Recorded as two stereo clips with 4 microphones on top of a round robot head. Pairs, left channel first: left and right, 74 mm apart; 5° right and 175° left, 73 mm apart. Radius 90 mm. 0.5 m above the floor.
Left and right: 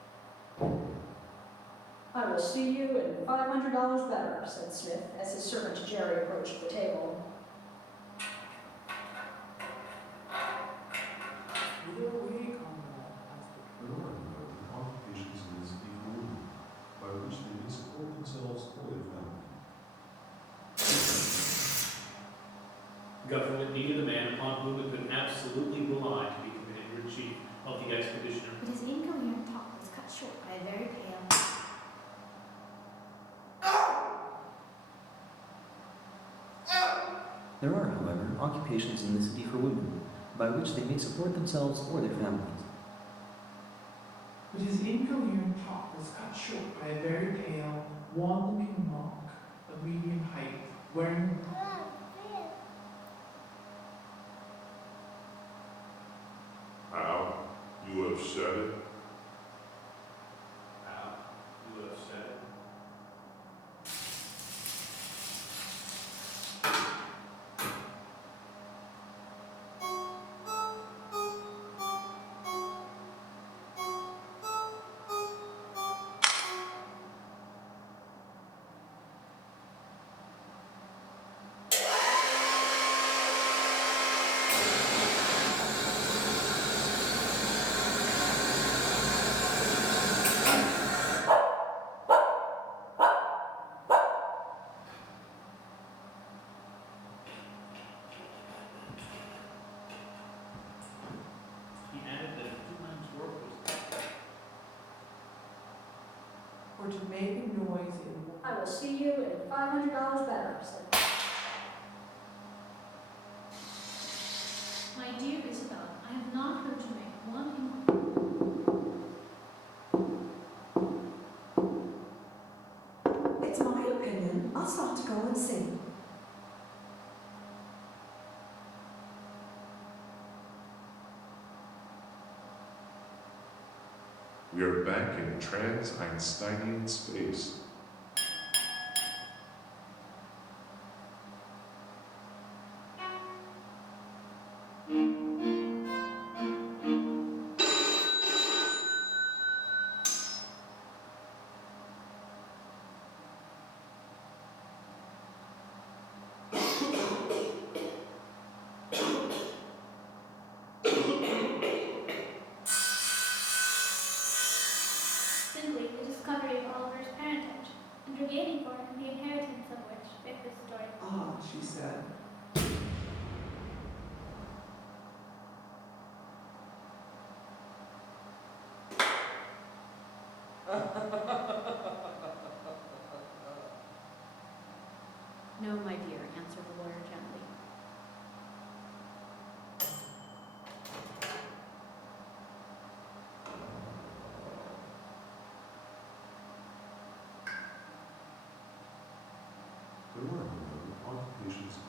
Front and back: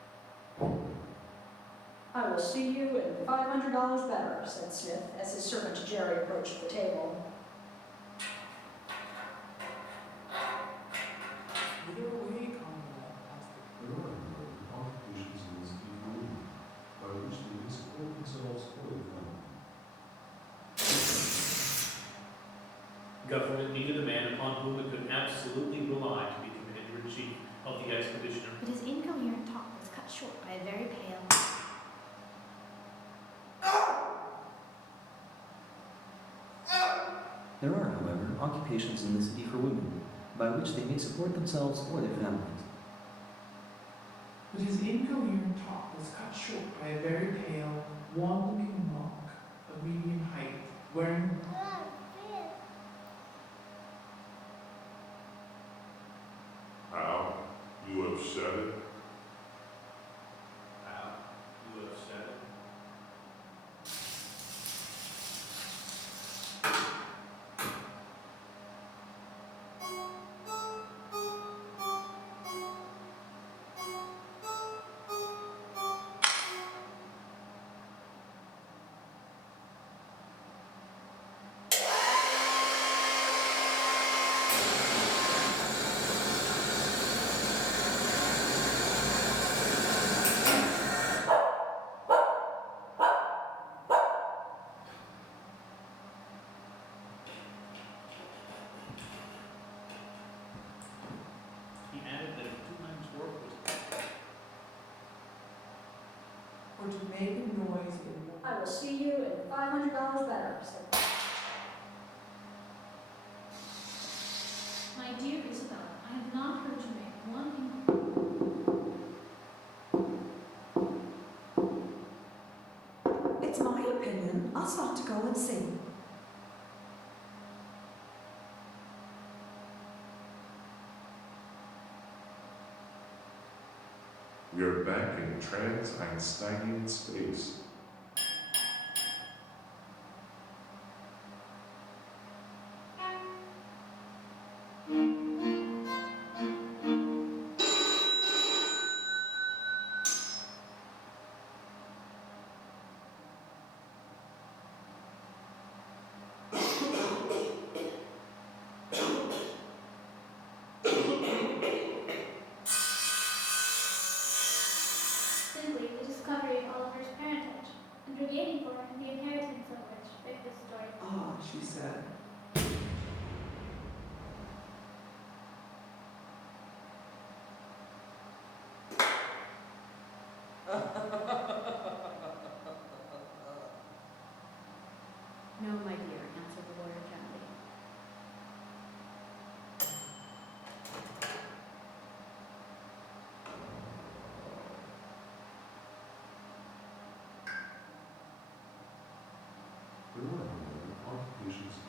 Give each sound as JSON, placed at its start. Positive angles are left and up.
{"t": 0.6, "sound": "knocking", "azimuth_deg": 125, "distance_m": 1.4}
{"t": 2.1, "sound": "a woman speaking", "azimuth_deg": 70, "distance_m": 1.6}
{"t": 8.2, "sound": "scissors", "azimuth_deg": 155, "distance_m": 1.2}
{"t": 11.8, "sound": "a woman speaking", "azimuth_deg": -80, "distance_m": 0.8}
{"t": 13.8, "sound": "a man speaking", "azimuth_deg": 170, "distance_m": 1.6}
{"t": 20.8, "sound": "tearing paper", "azimuth_deg": -100, "distance_m": 1.0}
{"t": 23.2, "sound": "a man speaking", "azimuth_deg": 60, "distance_m": 1.7}
{"t": 28.6, "sound": "a woman speaking", "azimuth_deg": 70, "distance_m": 0.8}
{"t": 31.3, "sound": "breaking glass", "azimuth_deg": 50, "distance_m": 1.0}
{"t": 33.6, "sound": "a shout", "azimuth_deg": -35, "distance_m": 1.1}
{"t": 37.6, "sound": "a man speaking", "azimuth_deg": -135, "distance_m": 0.6}
{"t": 44.5, "sound": "a woman speaking", "azimuth_deg": 85, "distance_m": 1.2}
{"t": 51.4, "sound": "a child speaking", "azimuth_deg": 115, "distance_m": 0.5}
{"t": 56.9, "sound": "a man speaking", "azimuth_deg": 15, "distance_m": 0.9}
{"t": 60.8, "sound": "a man speaking", "azimuth_deg": 75, "distance_m": 1.8}
{"t": 63.9, "sound": "crumpling", "azimuth_deg": 150, "distance_m": 0.8}
{"t": 66.6, "sound": "a cupboard door", "azimuth_deg": 125, "distance_m": 1.5}
{"t": 69.8, "sound": "a ringtone", "azimuth_deg": 135, "distance_m": 1.4}
{"t": 76.2, "sound": "a camera shutter", "azimuth_deg": -155, "distance_m": 0.7}
{"t": 81.7, "sound": "a hair dryer", "azimuth_deg": 80, "distance_m": 1.8}
{"t": 84.5, "sound": "boiling", "azimuth_deg": 10, "distance_m": 1.8}
{"t": 91.3, "sound": "a dog barking", "azimuth_deg": -135, "distance_m": 0.7}
{"t": 94.8, "sound": "whispering", "azimuth_deg": 75, "distance_m": 1.9}
{"t": 97.0, "sound": "a squeak", "azimuth_deg": 10, "distance_m": 1.1}
{"t": 101.9, "sound": "a man speaking", "azimuth_deg": 90, "distance_m": 0.7}
{"t": 103.7, "sound": "a drawer", "azimuth_deg": 115, "distance_m": 0.6}
{"t": 106.8, "sound": "a woman speaking", "azimuth_deg": -30, "distance_m": 0.9}
{"t": 108.4, "sound": "a woman speaking", "azimuth_deg": 145, "distance_m": 1.9}
{"t": 110.9, "sound": "a gunshot", "azimuth_deg": -170, "distance_m": 0.6}
{"t": 113.5, "sound": "frying", "azimuth_deg": 175, "distance_m": 1.8}
{"t": 115.0, "sound": "a woman speaking", "azimuth_deg": -135, "distance_m": 0.9}
{"t": 117.9, "sound": "knocking", "azimuth_deg": -170, "distance_m": 0.5}
{"t": 123.4, "sound": "a woman speaking", "azimuth_deg": 85, "distance_m": 1.1}
{"t": 134.5, "sound": "a man speaking", "azimuth_deg": 175, "distance_m": 0.9}
{"t": 138.2, "sound": "a clink", "azimuth_deg": 175, "distance_m": 1.4}
{"t": 143.0, "sound": "a violin", "azimuth_deg": 25, "distance_m": 1.5}
{"t": 144.9, "sound": "a violin", "azimuth_deg": 25, "distance_m": 0.6}
{"t": 147.6, "sound": "a phone ringing", "azimuth_deg": -165, "distance_m": 0.9}
{"t": 150.1, "sound": "cutlery clinking", "azimuth_deg": 165, "distance_m": 1.7}
{"t": 156.5, "sound": "a cough", "azimuth_deg": 150, "distance_m": 1.1}
{"t": 162.7, "sound": "sawing", "azimuth_deg": 55, "distance_m": 1.4}
{"t": 165.5, "sound": "a woman speaking", "azimuth_deg": -150, "distance_m": 1.1}
{"t": 171.0, "sound": "a woman speaking", "azimuth_deg": 70, "distance_m": 1.6}
{"t": 172.6, "sound": "an explosion", "azimuth_deg": 110, "distance_m": 1.2}
{"t": 178.9, "sound": "a clap", "azimuth_deg": 10, "distance_m": 0.6}
{"t": 180.7, "sound": "laughter", "azimuth_deg": -70, "distance_m": 0.8}
{"t": 185.6, "sound": "a woman speaking", "azimuth_deg": 170, "distance_m": 0.7}
{"t": 189.8, "sound": "a microwave", "azimuth_deg": 30, "distance_m": 0.6}
{"t": 193.4, "sound": "a squeak", "azimuth_deg": -65, "distance_m": 0.6}
{"t": 197.5, "sound": "a pop", "azimuth_deg": -150, "distance_m": 1.4}
{"t": 200.1, "sound": "a man speaking", "azimuth_deg": -125, "distance_m": 1.0}